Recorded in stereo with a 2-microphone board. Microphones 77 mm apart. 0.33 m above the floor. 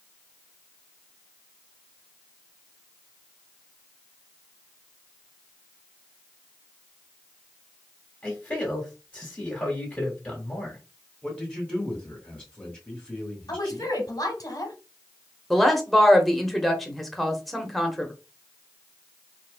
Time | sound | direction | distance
8.2 | a man speaking | 20° left (ahead or behind) | 2.5 m
11.2 | a man speaking | 15° left (ahead or behind) | 2 m
13.5 | a woman speaking | 55° left (ahead or behind) | 1.9 m
15.5 | a woman speaking | centre (ahead or behind) | 1.0 m